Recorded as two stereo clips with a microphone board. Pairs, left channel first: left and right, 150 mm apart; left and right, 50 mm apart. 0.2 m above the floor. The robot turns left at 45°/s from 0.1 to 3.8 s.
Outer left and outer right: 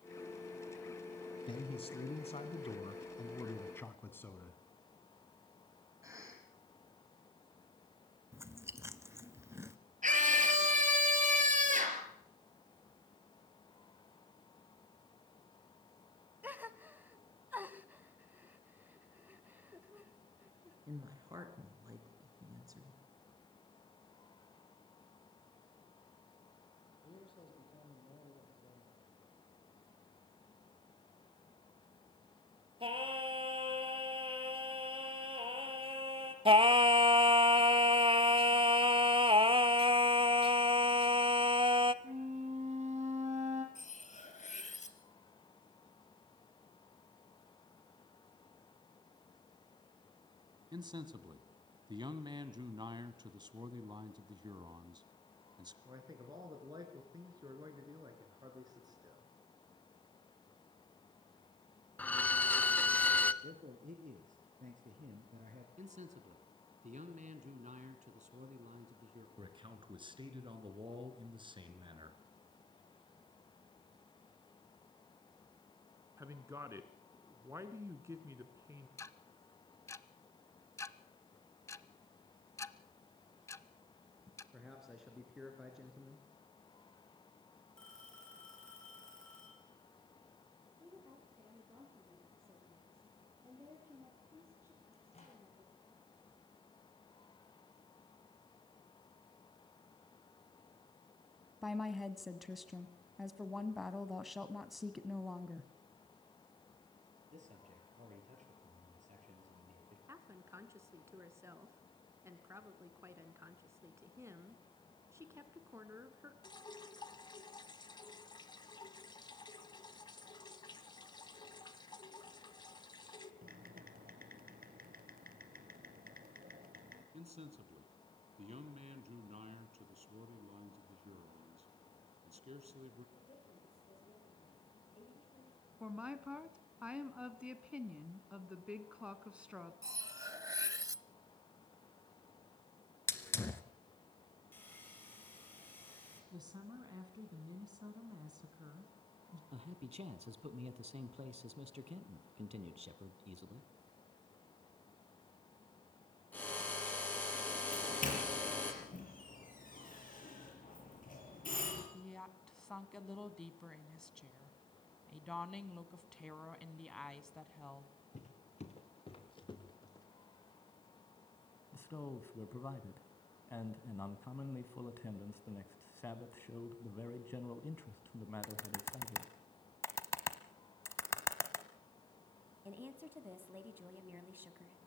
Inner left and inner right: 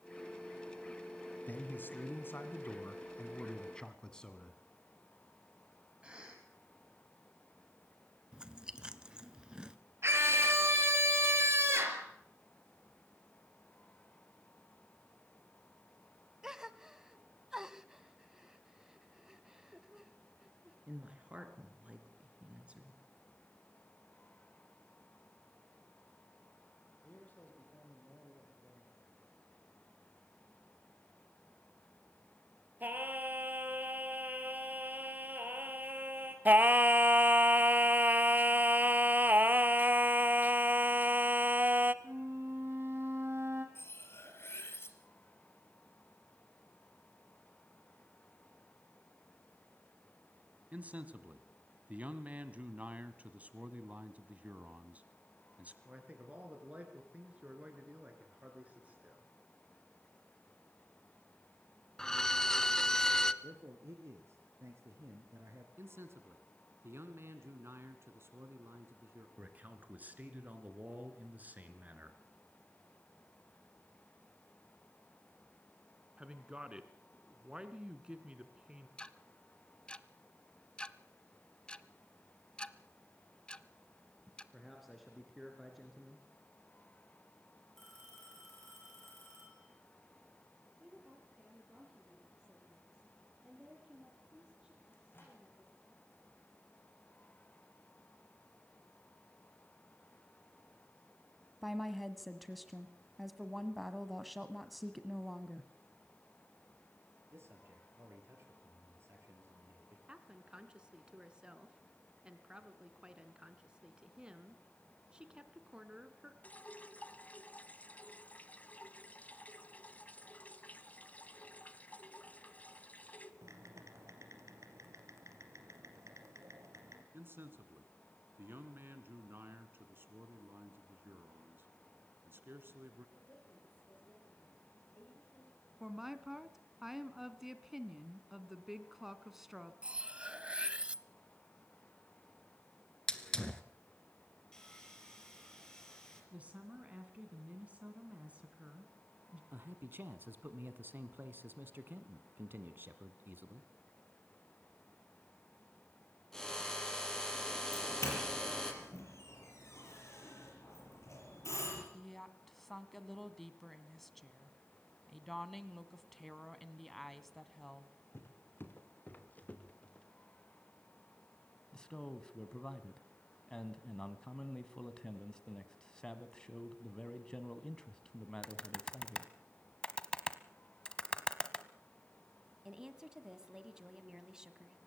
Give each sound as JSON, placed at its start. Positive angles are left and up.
{"t": 1.5, "sound": "a man speaking", "azimuth_deg": 125, "distance_m": 1.7}
{"t": 6.0, "sound": "a cough", "side_deg": -20, "distance_m": 7.0}
{"t": 8.3, "sound": "chewing", "side_deg": -20, "distance_m": 0.9}
{"t": 10.0, "sound": "a scream", "side_deg": -55, "distance_m": 5.0}
{"t": 16.4, "sound": "a gasp", "side_deg": -10, "distance_m": 0.9}
{"t": 20.9, "sound": "a woman speaking", "side_deg": -25, "distance_m": 2.5}
{"t": 27.0, "sound": "a man speaking", "side_deg": 35, "distance_m": 5.0}
{"t": 32.8, "sound": "singing", "side_deg": -35, "distance_m": 3.0}
{"t": 36.5, "sound": "singing", "side_deg": -35, "distance_m": 0.8}
{"t": 42.0, "sound": "a flute", "side_deg": -50, "distance_m": 3.5}
{"t": 43.8, "sound": "cutlery clinking", "side_deg": 55, "distance_m": 2.5}
{"t": 50.7, "sound": "a man speaking", "side_deg": -30, "distance_m": 1.3}
{"t": 55.9, "sound": "a man speaking", "side_deg": -25, "distance_m": 3.5}
{"t": 62.0, "sound": "a violin", "side_deg": 10, "distance_m": 0.9}
{"t": 63.4, "sound": "a man speaking", "side_deg": -60, "distance_m": 2.0}
{"t": 65.8, "sound": "a man speaking", "side_deg": -55, "distance_m": 1.9}
{"t": 69.4, "sound": "a man speaking", "side_deg": -35, "distance_m": 3.0}
{"t": 76.2, "sound": "a man speaking", "side_deg": -20, "distance_m": 2.0}
{"t": 79.0, "sound": "ticking", "side_deg": 20, "distance_m": 0.8}
{"t": 84.5, "sound": "a man speaking", "side_deg": -5, "distance_m": 3.0}
{"t": 87.8, "sound": "a phone ringing", "side_deg": 5, "distance_m": 7.5}
{"t": 90.8, "sound": "a woman speaking", "side_deg": -15, "distance_m": 5.0}
{"t": 94.9, "sound": "a microwave", "side_deg": 45, "distance_m": 9.0}
{"t": 101.6, "sound": "a woman speaking", "side_deg": 0, "distance_m": 1.2}
{"t": 107.3, "sound": "a man speaking", "side_deg": -55, "distance_m": 5.5}
{"t": 110.1, "sound": "a woman speaking", "side_deg": -20, "distance_m": 2.0}
{"t": 116.4, "sound": "dripping", "side_deg": 30, "distance_m": 1.3}
{"t": 123.4, "sound": "typing on a keyboard", "side_deg": -75, "distance_m": 2.0}
{"t": 127.1, "sound": "a man speaking", "side_deg": -45, "distance_m": 2.0}
{"t": 133.2, "sound": "a woman speaking", "side_deg": 40, "distance_m": 7.0}
{"t": 135.8, "sound": "a woman speaking", "side_deg": -10, "distance_m": 1.7}
{"t": 139.8, "sound": "cutlery clinking", "side_deg": -25, "distance_m": 0.5}
{"t": 143.1, "sound": "a hiss", "side_deg": 15, "distance_m": 1.6}
{"t": 144.5, "sound": "sawing", "side_deg": 15, "distance_m": 5.0}
{"t": 146.3, "sound": "a woman speaking", "side_deg": -30, "distance_m": 2.0}
{"t": 149.5, "sound": "a man speaking", "side_deg": -45, "distance_m": 1.6}
{"t": 156.3, "sound": "a drill", "side_deg": 10, "distance_m": 6.0}
{"t": 157.7, "sound": "a doorbell", "side_deg": 70, "distance_m": 7.0}
{"t": 161.9, "sound": "a woman speaking", "side_deg": 5, "distance_m": 1.5}
{"t": 168.1, "sound": "footsteps", "side_deg": 55, "distance_m": 3.0}
{"t": 171.7, "sound": "a man speaking", "side_deg": 15, "distance_m": 1.4}
{"t": 178.4, "sound": "typing on a keyboard", "side_deg": 20, "distance_m": 1.1}
{"t": 182.7, "sound": "a woman speaking", "side_deg": -15, "distance_m": 1.6}